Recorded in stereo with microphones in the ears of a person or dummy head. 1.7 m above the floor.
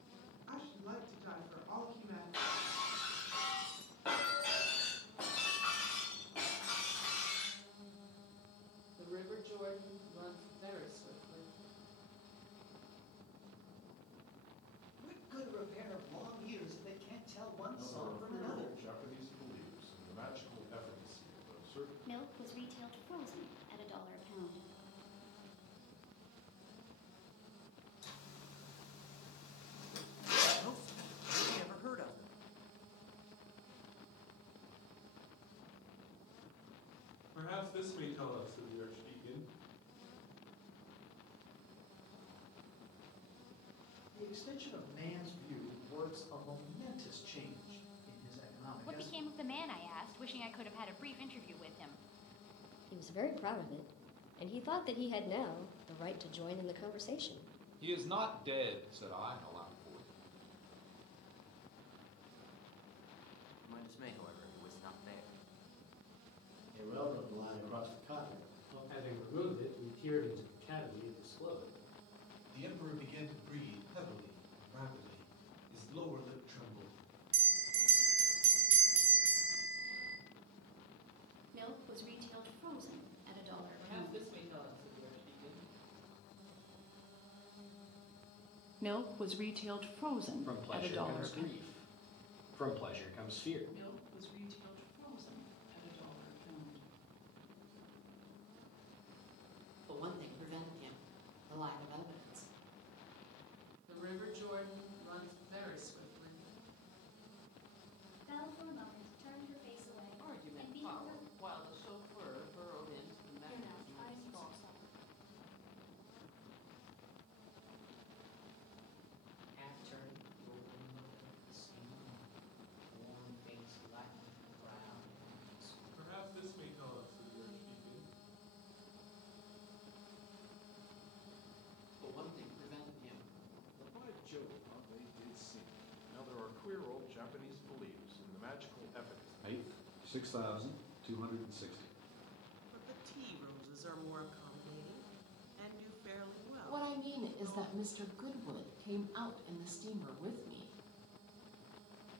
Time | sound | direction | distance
0.5 | a woman speaking | 80° right | 3 m
2.3 | breaking glass | 10° left (ahead or behind) | 2 m
9.0 | a woman speaking | 20° right (ahead or behind) | 0.8 m
15.0 | a man speaking | 15° left (ahead or behind) | 2 m
17.8 | a man speaking | 15° left (ahead or behind) | 2 m
22.1 | a woman speaking | 35° left (ahead or behind) | 1.0 m
28.0 | a zipper | 75° left (ahead or behind) | 1.6 m
30.6 | a man speaking | 55° left (ahead or behind) | 0.8 m
37.4 | a man speaking | 80° left | 1.8 m
44.1 | a man speaking | 20° left (ahead or behind) | 3 m
48.9 | a woman speaking | 5° left (ahead or behind) | 0.6 m
52.9 | a woman speaking | 25° left (ahead or behind) | 0.7 m
57.8 | a man speaking | 30° right (ahead or behind) | 0.8 m
63.6 | a man speaking | 55° left (ahead or behind) | 0.9 m
66.7 | a man speaking | 45° right (ahead or behind) | 2.5 m
68.9 | a man speaking | 65° left (ahead or behind) | 1.4 m
72.5 | a man speaking | 35° right (ahead or behind) | 3.5 m
77.3 | a bell | 70° right (ahead or behind) | 1.6 m
81.5 | a woman speaking | 45° right (ahead or behind) | 1.1 m
83.8 | a man speaking | 40° right (ahead or behind) | 1.8 m
88.8 | a woman speaking | 5° right (ahead or behind) | 0.7 m
90.5 | a man speaking | 10° left (ahead or behind) | 0.9 m
93.7 | a woman speaking | 35° left (ahead or behind) | 3 m
99.9 | a woman speaking | 35° right (ahead or behind) | 1.2 m
103.9 | a woman speaking | 80° right | 1.8 m
108.3 | a woman speaking | 45° left (ahead or behind) | 1.5 m
110.2 | a woman speaking | 15° left (ahead or behind) | 1.0 m
113.5 | a woman speaking | 35° left (ahead or behind) | 0.9 m
119.5 | a man speaking | 30° left (ahead or behind) | 3.5 m
126.0 | a man speaking | 90° right | 2.0 m
132.0 | a woman speaking | centre (ahead or behind) | 3 m
133.9 | a man speaking | 55° left (ahead or behind) | 0.8 m
136.1 | a man speaking | 5° left (ahead or behind) | 0.6 m
139.4 | a man speaking | 30° right (ahead or behind) | 0.6 m
142.7 | a woman speaking | 70° right (ahead or behind) | 0.7 m
146.7 | a woman speaking | 20° right (ahead or behind) | 0.6 m